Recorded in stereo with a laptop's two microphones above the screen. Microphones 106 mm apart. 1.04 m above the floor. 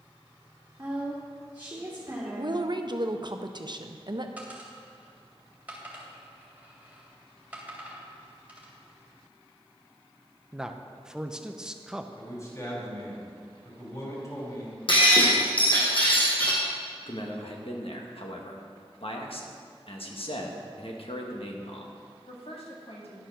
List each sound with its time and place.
0.8 s a woman speaking: 20° right (ahead or behind), 2.5 m
2.4 s a woman speaking: 45° right (ahead or behind), 0.6 m
4.4 s a dropped coin: 15° right (ahead or behind), 2.5 m
10.5 s a man speaking: 5° right (ahead or behind), 0.6 m
12.2 s a man speaking: 30° left (ahead or behind), 5 m
14.9 s breaking glass: 55° left (ahead or behind), 4 m
17.1 s a man speaking: 65° left (ahead or behind), 1.5 m
22.3 s a woman speaking: 65° left (ahead or behind), 2.0 m